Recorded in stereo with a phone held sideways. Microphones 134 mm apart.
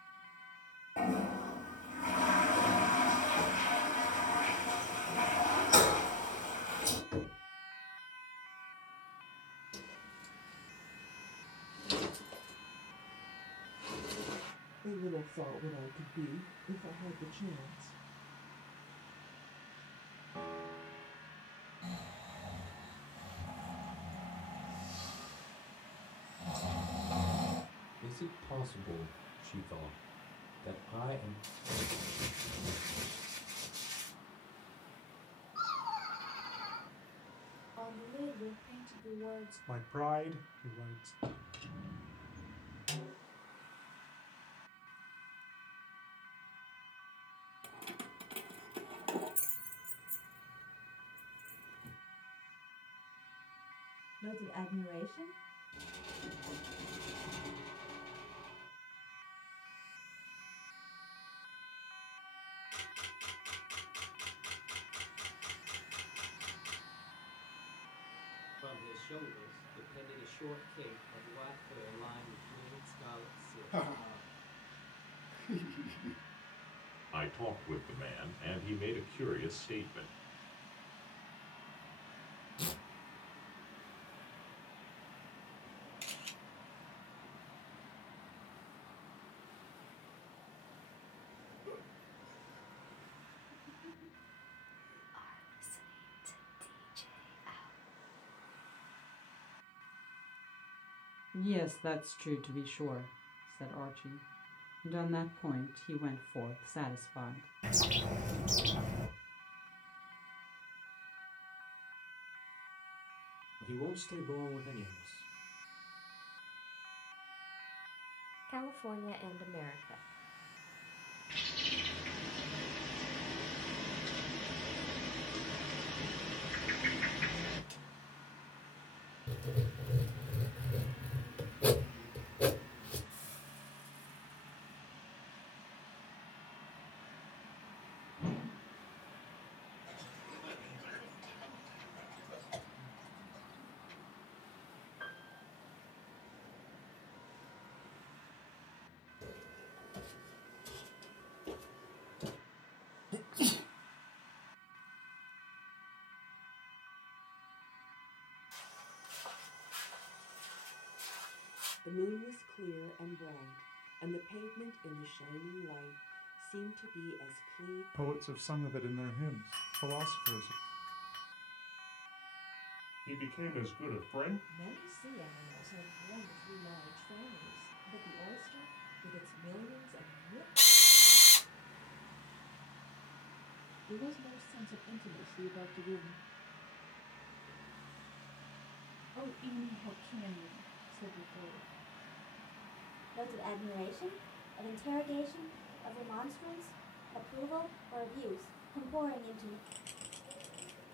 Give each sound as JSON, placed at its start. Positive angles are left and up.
{"t": 1.0, "sound": "a toilet flushing", "side_deg": 70, "distance_m": 0.9}
{"t": 7.1, "sound": "knocking", "side_deg": -10, "distance_m": 2.5}
{"t": 9.7, "sound": "a whoosh", "side_deg": 35, "distance_m": 2.0}
{"t": 14.8, "sound": "a woman speaking", "side_deg": -75, "distance_m": 0.5}
{"t": 20.4, "sound": "a piano", "side_deg": -25, "distance_m": 0.6}
{"t": 21.8, "sound": "snoring", "side_deg": -45, "distance_m": 0.9}
{"t": 28.0, "sound": "a man speaking", "side_deg": 35, "distance_m": 2.5}
{"t": 31.4, "sound": "crumpling", "side_deg": -30, "distance_m": 0.9}
{"t": 35.5, "sound": "laughter", "side_deg": -25, "distance_m": 1.6}
{"t": 37.8, "sound": "a woman speaking", "side_deg": -15, "distance_m": 2.0}
{"t": 39.7, "sound": "a man speaking", "side_deg": -5, "distance_m": 0.8}
{"t": 41.2, "sound": "a drawer", "side_deg": -40, "distance_m": 0.6}
{"t": 42.9, "sound": "a snare drum", "side_deg": -65, "distance_m": 1.8}
{"t": 47.6, "sound": "keys jangling", "side_deg": -45, "distance_m": 0.5}
{"t": 54.2, "sound": "a woman speaking", "side_deg": 20, "distance_m": 1.5}
{"t": 55.7, "sound": "dishes clattering", "side_deg": 30, "distance_m": 1.9}
{"t": 62.7, "sound": "a camera shutter", "side_deg": -75, "distance_m": 1.3}
{"t": 68.6, "sound": "a man speaking", "side_deg": 35, "distance_m": 2.0}
{"t": 73.7, "sound": "laughter", "side_deg": 80, "distance_m": 0.8}
{"t": 77.1, "sound": "a man speaking", "side_deg": 0, "distance_m": 2.0}
{"t": 82.6, "sound": "tearing paper", "side_deg": 40, "distance_m": 0.5}
{"t": 86.0, "sound": "a camera shutter", "side_deg": -50, "distance_m": 0.9}
{"t": 91.7, "sound": "a giggle", "side_deg": -70, "distance_m": 1.6}
{"t": 95.1, "sound": "whispering", "side_deg": 5, "distance_m": 1.1}
{"t": 101.3, "sound": "a woman speaking", "side_deg": 10, "distance_m": 0.6}
{"t": 107.6, "sound": "a bird", "side_deg": -70, "distance_m": 0.8}
{"t": 113.6, "sound": "a man speaking", "side_deg": 35, "distance_m": 2.0}
{"t": 118.5, "sound": "a woman speaking", "side_deg": 15, "distance_m": 0.6}
{"t": 121.3, "sound": "a bird", "side_deg": 5, "distance_m": 1.1}
{"t": 127.7, "sound": "a snare drum", "side_deg": -10, "distance_m": 1.5}
{"t": 129.3, "sound": "writing", "side_deg": 10, "distance_m": 0.8}
{"t": 133.1, "sound": "a hiss", "side_deg": -15, "distance_m": 2.5}
{"t": 138.2, "sound": "a whoosh", "side_deg": 10, "distance_m": 1.7}
{"t": 139.8, "sound": "a cough", "side_deg": 5, "distance_m": 2.0}
{"t": 145.0, "sound": "a piano", "side_deg": -15, "distance_m": 2.5}
{"t": 149.2, "sound": "footsteps", "side_deg": -25, "distance_m": 1.2}
{"t": 153.1, "sound": "a sneeze", "side_deg": -35, "distance_m": 0.5}
{"t": 158.5, "sound": "footsteps", "side_deg": 0, "distance_m": 2.5}
{"t": 161.8, "sound": "a woman speaking", "side_deg": 65, "distance_m": 0.6}
{"t": 167.9, "sound": "a man speaking", "side_deg": -15, "distance_m": 0.5}
{"t": 169.5, "sound": "a doorbell", "side_deg": -15, "distance_m": 2.5}
{"t": 173.1, "sound": "a man speaking", "side_deg": 50, "distance_m": 1.2}
{"t": 174.5, "sound": "a woman speaking", "side_deg": -60, "distance_m": 1.0}
{"t": 180.6, "sound": "a drill", "side_deg": 55, "distance_m": 0.5}
{"t": 183.9, "sound": "a woman speaking", "side_deg": 35, "distance_m": 2.0}
{"t": 189.2, "sound": "a woman speaking", "side_deg": -85, "distance_m": 0.6}
{"t": 193.2, "sound": "a woman speaking", "side_deg": 30, "distance_m": 2.0}
{"t": 199.7, "sound": "a bell", "side_deg": 65, "distance_m": 1.0}